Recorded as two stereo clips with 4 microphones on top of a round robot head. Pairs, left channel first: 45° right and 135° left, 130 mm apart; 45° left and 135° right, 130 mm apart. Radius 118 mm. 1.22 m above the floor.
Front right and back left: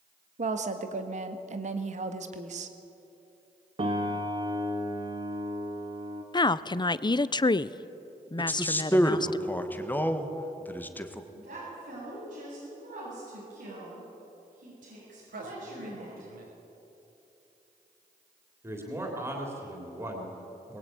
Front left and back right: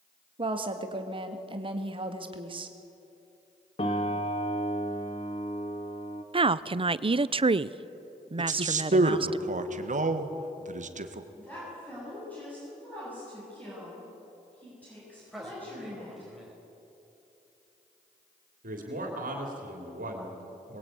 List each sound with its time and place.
0.4 s a woman speaking: 170° left, 1.7 m
3.8 s a piano: 90° left, 1.2 m
6.3 s a woman speaking: 95° right, 0.6 m
8.4 s a man speaking: 120° right, 1.8 m
11.3 s a woman speaking: 120° left, 8 m
15.3 s a man speaking: 135° left, 5 m
18.6 s a man speaking: 150° right, 3.5 m